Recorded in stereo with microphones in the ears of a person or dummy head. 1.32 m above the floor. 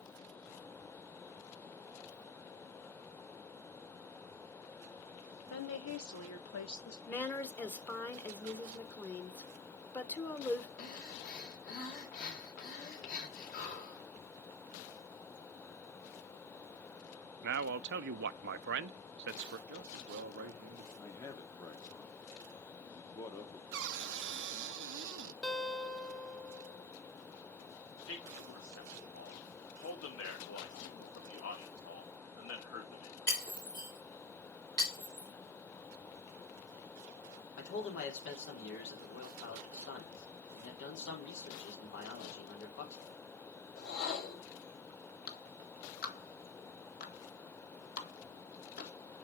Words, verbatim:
Then they hastily replaced this. Manners as fine as Missus McLean's, but too aloof. Now I'll tell you what, my friend, said Scripture. Well, right, I have it right. What of it? Take them for a second. Hold them there until I see them from the audience hall, and then herd them in. I told him I had spent some years at the Royal College of Science and had done some researches in biology under Buxton.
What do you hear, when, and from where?
5.5 s a woman speaking: 65° left (ahead or behind), 1.6 m
7.1 s a woman speaking: 20° left (ahead or behind), 1.2 m
10.8 s breathing: 60° left (ahead or behind), 3 m
17.4 s a man speaking: 55° right (ahead or behind), 0.5 m
19.7 s a man speaking: 60° right (ahead or behind), 1.3 m
21.0 s a man speaking: 25° left (ahead or behind), 0.9 m
23.7 s a cupboard door: 65° right (ahead or behind), 0.6 m
25.4 s a guitar: 5° left (ahead or behind), 0.9 m
28.1 s a man speaking: 60° left (ahead or behind), 2.5 m
33.3 s breaking glass: 10° left (ahead or behind), 3 m
37.6 s a man speaking: 90° left, 3 m
43.8 s a whoosh: 65° left (ahead or behind), 3 m
45.3 s a clap: 70° left (ahead or behind), 1.8 m